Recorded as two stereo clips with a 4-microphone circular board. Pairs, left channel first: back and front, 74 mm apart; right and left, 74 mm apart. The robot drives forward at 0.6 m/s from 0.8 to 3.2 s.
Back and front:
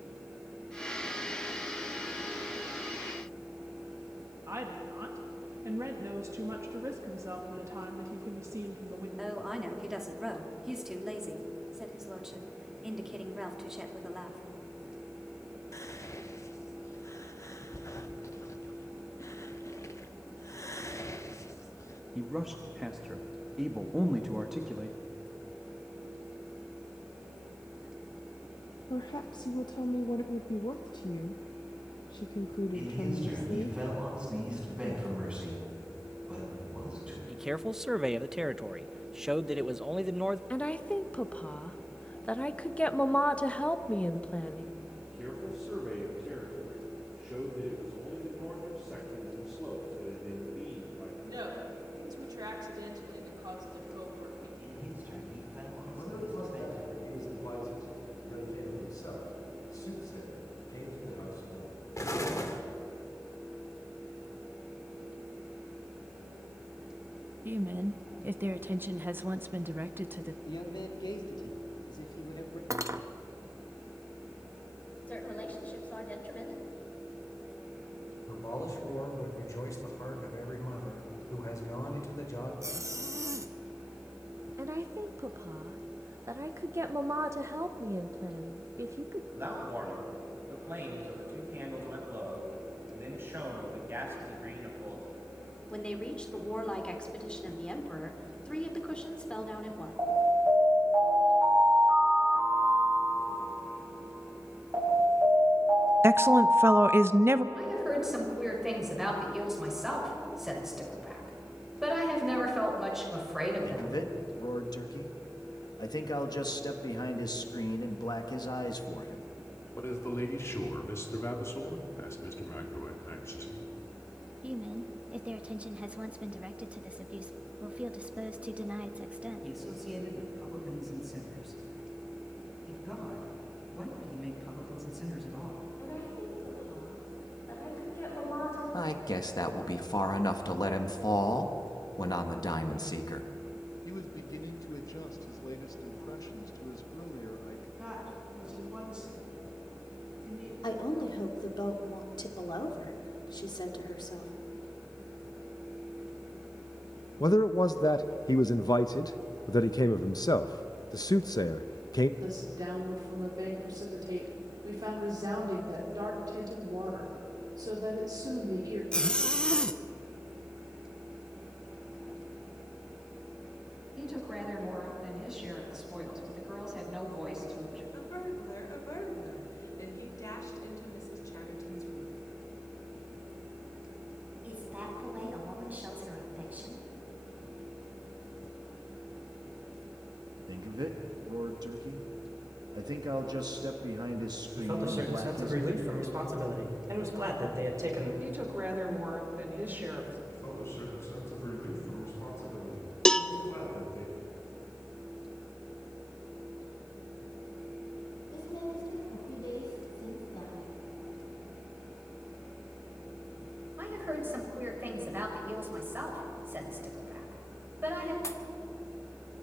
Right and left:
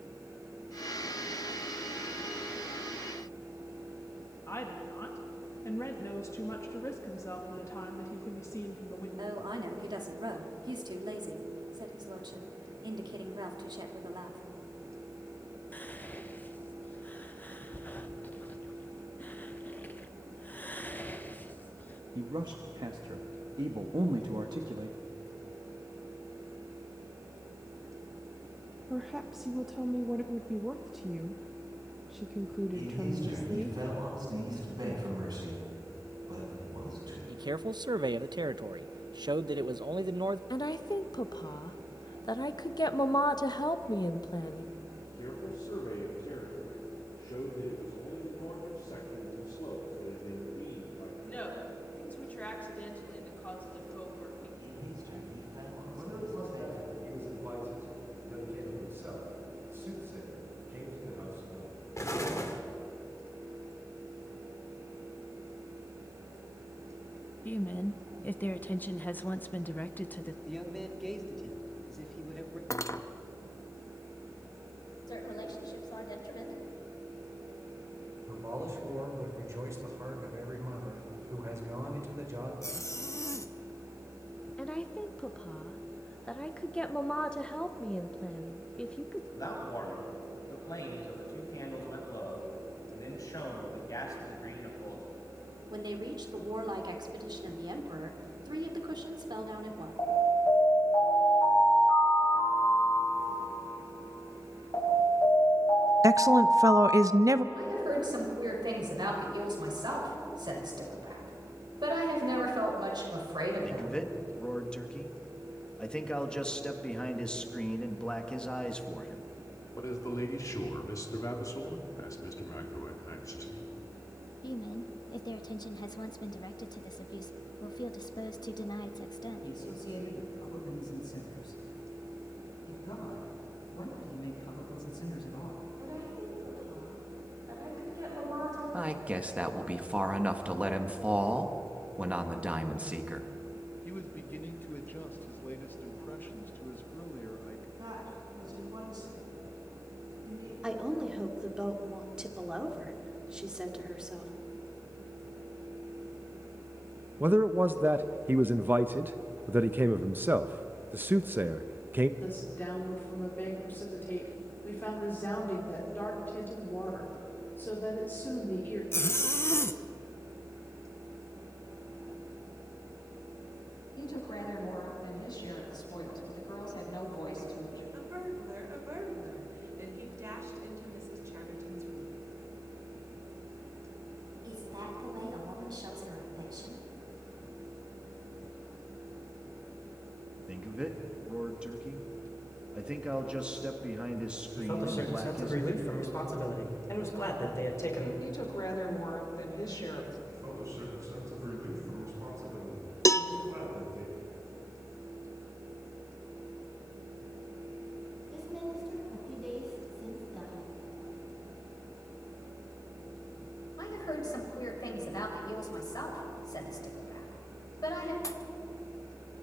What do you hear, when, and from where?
4.5 s a woman speaking: 45° right, 1.8 m
9.2 s a woman speaking: 80° left, 2.5 m
15.7 s whispering: 150° right, 1.2 m
22.1 s a man speaking: 85° left, 1.2 m
28.9 s a woman speaking: 175° left, 0.8 m
32.7 s a man speaking: 75° left, 9.5 m
37.3 s a man speaking: 85° left, 0.5 m
40.5 s a woman speaking: 110° right, 0.9 m
45.0 s a man speaking: 90° right, 3 m
51.2 s a woman speaking: 25° right, 3.5 m
54.6 s a man speaking: 65° left, 6.5 m
56.0 s a man speaking: 145° left, 8.5 m
62.0 s an explosion: 135° right, 2 m
67.5 s a woman speaking: 40° right, 0.9 m
70.4 s a man speaking: 175° right, 2.5 m
72.7 s cutlery clinking: 45° right, 0.8 m
75.1 s a woman speaking: 110° right, 4 m
78.3 s a man speaking: 135° left, 4 m
82.6 s a zipper: 45° right, 0.9 m
84.6 s a woman speaking: 20° right, 0.8 m
89.3 s a man speaking: 55° right, 6.5 m
95.7 s a woman speaking: 105° left, 2.5 m
100.0 s an alarm: 55° right, 7 m
106.0 s a woman speaking: 55° left, 0.7 m
107.5 s a woman speaking: 85° left, 5.5 m
113.6 s a man speaking: 165° right, 1.8 m
119.8 s a man speaking: 130° right, 3 m
124.4 s a woman speaking: 75° right, 1.4 m
129.4 s a man speaking: 90° right, 7 m
135.8 s a woman speaking: 125° left, 7 m
138.7 s a man speaking: 160° left, 1.6 m
143.8 s a man speaking: 150° right, 1.7 m
147.8 s a woman speaking: 75° left, 9.5 m
150.6 s a woman speaking: 170° left, 2 m
157.2 s a man speaking: 150° left, 0.6 m
162.2 s a woman speaking: 30° right, 3 m
168.9 s a zipper: 110° right, 0.8 m
174.0 s a woman speaking: 85° right, 7.5 m
177.9 s a woman speaking: 140° left, 4 m
184.4 s a woman speaking: 65° left, 6 m
190.5 s a man speaking: 15° left, 1.4 m
194.6 s a man speaking: 45° right, 4.5 m
198.2 s a woman speaking: 65° right, 4 m
200.3 s a man speaking: 130° left, 9.5 m
203.1 s a cowbell: 105° right, 0.6 m
208.3 s a woman speaking: straight behind, 9 m
213.8 s a woman speaking: 60° right, 4.5 m
218.2 s a pop: 130° right, 1.2 m